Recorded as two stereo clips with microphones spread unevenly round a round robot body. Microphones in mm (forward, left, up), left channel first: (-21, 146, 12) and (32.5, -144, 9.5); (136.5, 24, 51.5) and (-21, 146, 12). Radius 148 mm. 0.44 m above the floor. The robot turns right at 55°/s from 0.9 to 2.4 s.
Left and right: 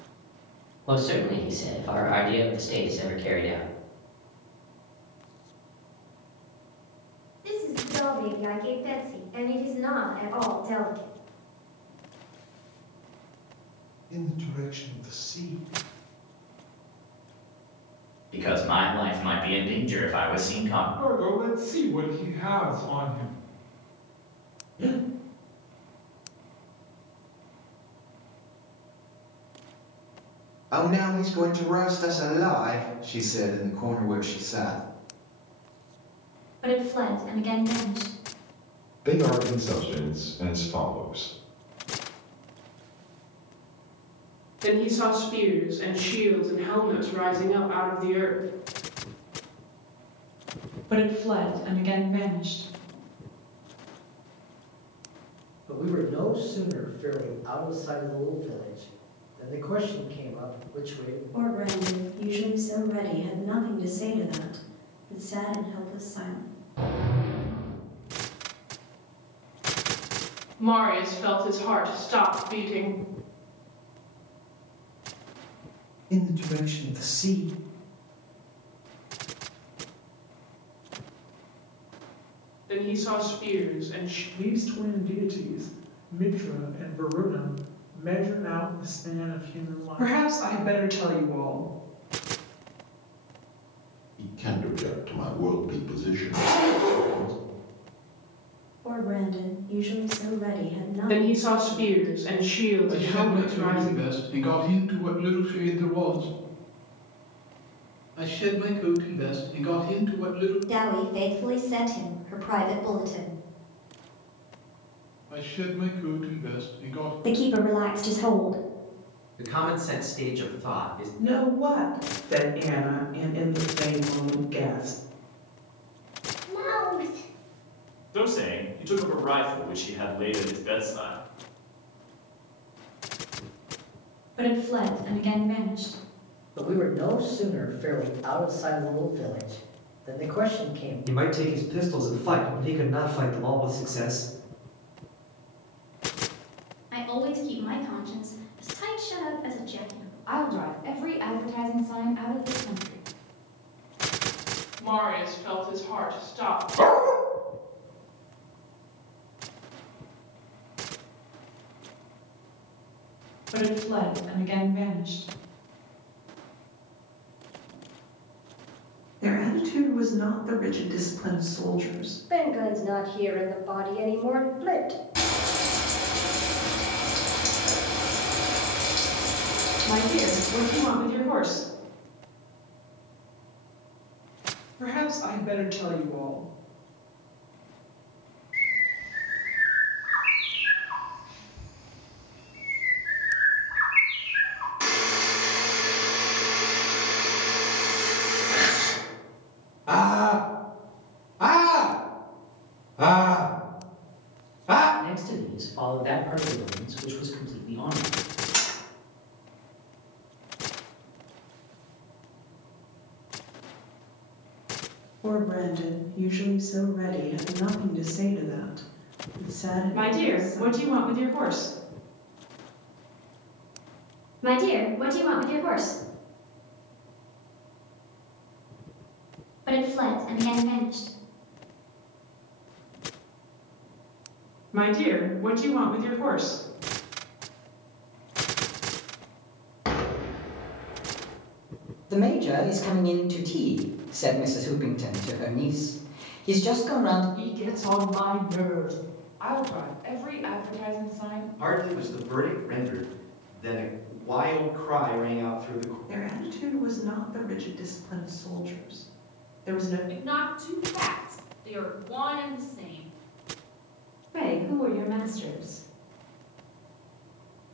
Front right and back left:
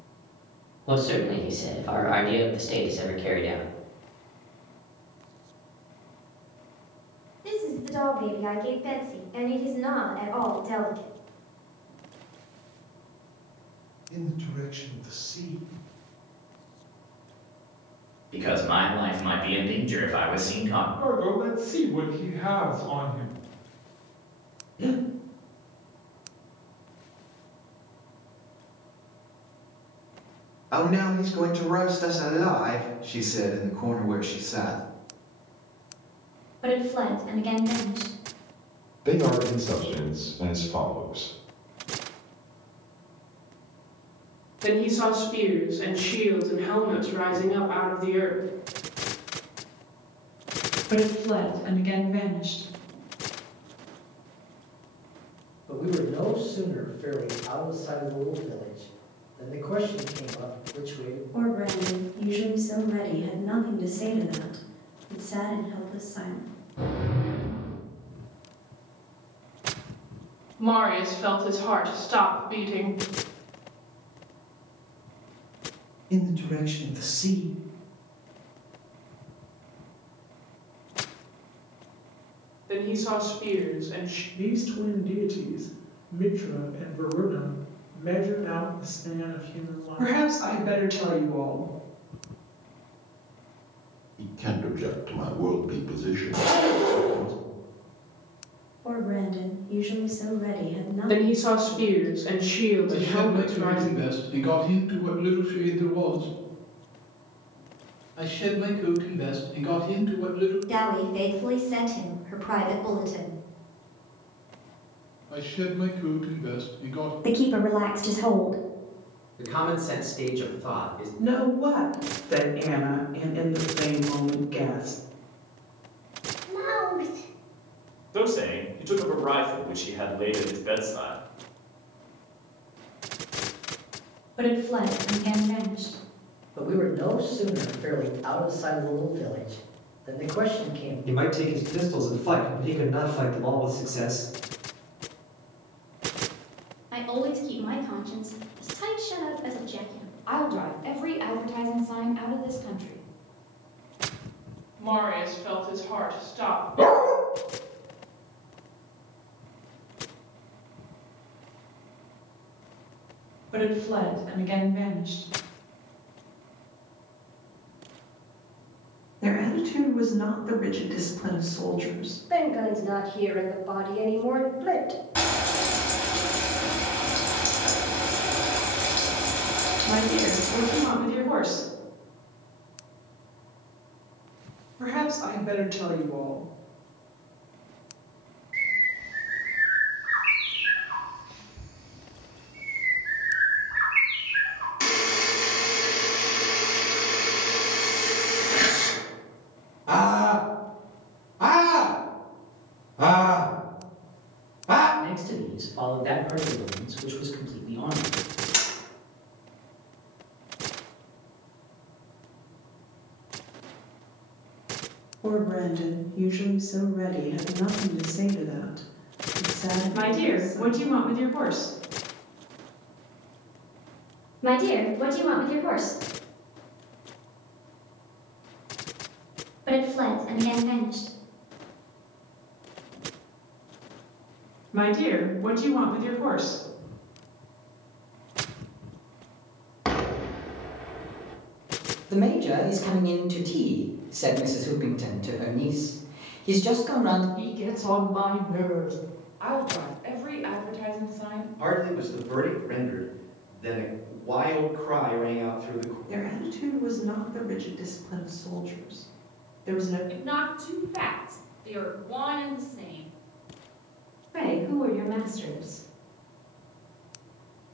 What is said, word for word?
"Most certainly," he said, "if our idea of the state is ever carried out." This is the doll baby I gave Betsy, and it is not at all delicate. In the direction of the sea. Because my life might be in danger if I was seen talking. Margot, let's see what he has on him. "Oh, now he's going to roast us alive," she said in the corner where she sat. But it fled and again vanished. They are in substance as follows. Then he saw spears and shields and helmets rising up out of the earth. But it fled and again vanished. But we were no sooner fairly out of sight of the little village than the question came up which way. Poor Brandy, usually so ready, had nothing to say to that, but sat in helpless silence. Marius felt his heart stop beating. In the direction of the sea. Then he saw spears and sh These twin deities, Mitra and Varuna, measure out the span of human life. Perhaps I had better tell you all. He can't object to my worldly position. Poor Brandon, usually so ready, had not. Then he saw spears and shields and helmets rising. Best and got into what little shade there was. I shed my coat and vest and got into what little. Dowie faithfully sent him her private bulletin. I shed my coat and vest and got. The keeper relaxed his hold. The common sense stage of thought is. No what? Said Anna, and in the same moment gasped. Mouse! So saying, he took up a rifle which he had laid at his bedside. But it fled and again vanished. But we were no sooner fairly out of sight of the little village than the question came. He might take his pistols and fight, but he could not fight them all with success. I always keep my conscience as tight shut up as a jacket. I'll drive every advertising sign out of this country. Marius felt his heart stop. But it fled and again vanished. Their attitude was not the rigid discipline of soldiers. Bengun's not here in the body anymore and flipped. My dear, what do you want with your horse? Perhaps I had better tell you all. Ah! Ah! Ah! Ah! Next to these followed that part of the buildings which was completely armed. Poor Brandon, usually so ready, had nothing to say to that. He sat. My dear, what do you want with your horse? My dear, what do you want with your horse? But it fled and again vanished. My dear, what do you want with your horse? The Major is coming in to tea, said Missus Hoopington to her niece. He's just gone round. He gets on my nerves. I'll drive every advertising sign. Hardly was the verdict rendered, then a wild cry rang out through the court. Their attitude was not the rigid discipline of soldiers. There was no. If not two facts, they are one and the same. Pray, who are your masters?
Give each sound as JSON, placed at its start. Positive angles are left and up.
{"t": 0.9, "sound": "a man speaking", "azimuth_deg": -5, "distance_m": 1.3}
{"t": 7.4, "sound": "a woman speaking", "azimuth_deg": -110, "distance_m": 1.8}
{"t": 14.1, "sound": "a man speaking", "azimuth_deg": -170, "distance_m": 2.0}
{"t": 18.3, "sound": "a man speaking", "azimuth_deg": 155, "distance_m": 1.7}
{"t": 21.0, "sound": "a man speaking", "azimuth_deg": -125, "distance_m": 1.4}
{"t": 24.8, "sound": "breathing", "azimuth_deg": 5, "distance_m": 0.9}
{"t": 30.7, "sound": "a man speaking", "azimuth_deg": -140, "distance_m": 0.8}
{"t": 36.6, "sound": "a woman speaking", "azimuth_deg": -110, "distance_m": 1.7}
{"t": 39.0, "sound": "a man speaking", "azimuth_deg": -175, "distance_m": 1.7}
{"t": 44.6, "sound": "a woman speaking", "azimuth_deg": -115, "distance_m": 0.8}
{"t": 50.9, "sound": "a woman speaking", "azimuth_deg": -15, "distance_m": 0.9}
{"t": 55.7, "sound": "a man speaking", "azimuth_deg": -65, "distance_m": 1.3}
{"t": 61.3, "sound": "a woman speaking", "azimuth_deg": -140, "distance_m": 1.5}
{"t": 66.8, "sound": "a whoosh", "azimuth_deg": -90, "distance_m": 0.5}
{"t": 70.6, "sound": "a woman speaking", "azimuth_deg": 110, "distance_m": 1.6}
{"t": 76.1, "sound": "a man speaking", "azimuth_deg": 180, "distance_m": 1.6}
{"t": 82.7, "sound": "a woman speaking", "azimuth_deg": 90, "distance_m": 1.1}
{"t": 84.3, "sound": "a woman speaking", "azimuth_deg": 0, "distance_m": 1.3}
{"t": 90.0, "sound": "a woman speaking", "azimuth_deg": 165, "distance_m": 1.8}
{"t": 94.2, "sound": "a man speaking", "azimuth_deg": 115, "distance_m": 1.4}
{"t": 96.3, "sound": "a zipper", "azimuth_deg": 95, "distance_m": 1.0}
{"t": 98.8, "sound": "a woman speaking", "azimuth_deg": -120, "distance_m": 1.3}
{"t": 101.1, "sound": "a woman speaking", "azimuth_deg": 25, "distance_m": 0.9}
{"t": 102.9, "sound": "a man speaking", "azimuth_deg": -175, "distance_m": 1.6}
{"t": 108.2, "sound": "a man speaking", "azimuth_deg": -95, "distance_m": 1.7}
{"t": 110.7, "sound": "a woman speaking", "azimuth_deg": -150, "distance_m": 0.8}
{"t": 115.3, "sound": "a man speaking", "azimuth_deg": 25, "distance_m": 0.8}
{"t": 117.2, "sound": "a woman speaking", "azimuth_deg": 55, "distance_m": 0.7}
{"t": 119.4, "sound": "a man speaking", "azimuth_deg": -115, "distance_m": 1.6}
{"t": 121.2, "sound": "a woman speaking", "azimuth_deg": -140, "distance_m": 1.4}
{"t": 126.5, "sound": "a child speaking", "azimuth_deg": 155, "distance_m": 0.8}
{"t": 128.1, "sound": "a man speaking", "azimuth_deg": 85, "distance_m": 1.1}
{"t": 134.4, "sound": "a woman speaking", "azimuth_deg": -110, "distance_m": 1.5}
{"t": 136.6, "sound": "a man speaking", "azimuth_deg": -155, "distance_m": 0.9}
{"t": 141.1, "sound": "a man speaking", "azimuth_deg": 15, "distance_m": 1.5}
{"t": 146.9, "sound": "a woman speaking", "azimuth_deg": 115, "distance_m": 1.2}
{"t": 150.3, "sound": "a woman speaking", "azimuth_deg": 30, "distance_m": 1.1}
{"t": 154.8, "sound": "a woman speaking", "azimuth_deg": 150, "distance_m": 1.6}
{"t": 156.8, "sound": "a dog barking", "azimuth_deg": -90, "distance_m": 1.3}
{"t": 163.5, "sound": "a woman speaking", "azimuth_deg": 150, "distance_m": 1.3}
{"t": 169.2, "sound": "a woman speaking", "azimuth_deg": -115, "distance_m": 1.4}
{"t": 172.3, "sound": "a woman speaking", "azimuth_deg": -160, "distance_m": 0.7}
{"t": 175.2, "sound": "frying", "azimuth_deg": 50, "distance_m": 1.1}
{"t": 179.9, "sound": "a woman speaking", "azimuth_deg": 170, "distance_m": 1.8}
{"t": 184.8, "sound": "a woman speaking", "azimuth_deg": 120, "distance_m": 0.9}
{"t": 188.5, "sound": "a bird", "azimuth_deg": 110, "distance_m": 1.5}
{"t": 194.8, "sound": "a buzzer", "azimuth_deg": 0, "distance_m": 0.7}
{"t": 199.9, "sound": "a scream", "azimuth_deg": -165, "distance_m": 1.3}
{"t": 205.0, "sound": "a man speaking", "azimuth_deg": 145, "distance_m": 1.4}
{"t": 208.5, "sound": "a dropped coin", "azimuth_deg": 15, "distance_m": 1.1}
{"t": 215.2, "sound": "a woman speaking", "azimuth_deg": 40, "distance_m": 1.0}
{"t": 219.9, "sound": "a woman speaking", "azimuth_deg": -135, "distance_m": 1.0}
{"t": 224.4, "sound": "a woman speaking", "azimuth_deg": -80, "distance_m": 1.6}
{"t": 229.7, "sound": "a woman speaking", "azimuth_deg": 130, "distance_m": 1.8}
{"t": 234.7, "sound": "a woman speaking", "azimuth_deg": -160, "distance_m": 1.5}
{"t": 239.8, "sound": "an explosion", "azimuth_deg": 60, "distance_m": 0.8}
{"t": 242.1, "sound": "a man speaking", "azimuth_deg": 170, "distance_m": 0.8}
{"t": 247.3, "sound": "a woman speaking", "azimuth_deg": -90, "distance_m": 1.1}
{"t": 249.4, "sound": "a woman speaking", "azimuth_deg": 120, "distance_m": 1.5}
{"t": 251.6, "sound": "a man speaking", "azimuth_deg": 115, "distance_m": 1.8}
{"t": 256.1, "sound": "a woman speaking", "azimuth_deg": -165, "distance_m": 1.7}
{"t": 260.1, "sound": "a woman speaking", "azimuth_deg": 170, "distance_m": 1.9}
{"t": 264.3, "sound": "a woman speaking", "azimuth_deg": -145, "distance_m": 1.0}